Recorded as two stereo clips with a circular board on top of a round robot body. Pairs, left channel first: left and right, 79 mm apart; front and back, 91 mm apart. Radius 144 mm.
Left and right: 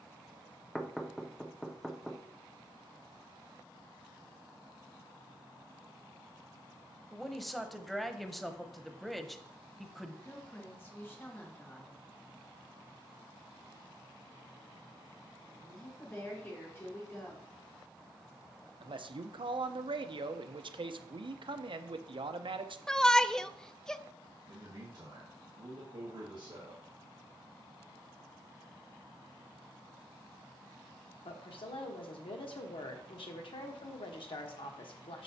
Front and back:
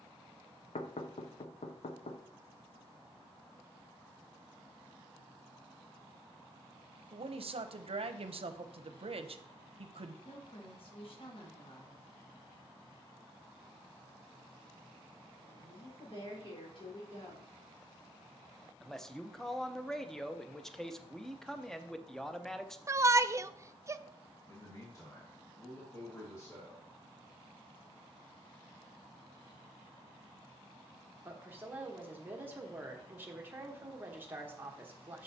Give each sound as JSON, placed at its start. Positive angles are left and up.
{"t": 0.8, "sound": "knocking", "azimuth_deg": 0, "distance_m": 0.6}
{"t": 7.1, "sound": "a woman speaking", "azimuth_deg": 180, "distance_m": 0.8}
{"t": 10.2, "sound": "a woman speaking", "azimuth_deg": 25, "distance_m": 1.7}
{"t": 15.5, "sound": "a woman speaking", "azimuth_deg": 30, "distance_m": 4.0}
{"t": 18.8, "sound": "a man speaking", "azimuth_deg": -85, "distance_m": 0.7}
{"t": 22.9, "sound": "a shout", "azimuth_deg": 165, "distance_m": 0.5}
{"t": 24.5, "sound": "a man speaking", "azimuth_deg": -60, "distance_m": 1.8}
{"t": 31.2, "sound": "a woman speaking", "azimuth_deg": 110, "distance_m": 1.0}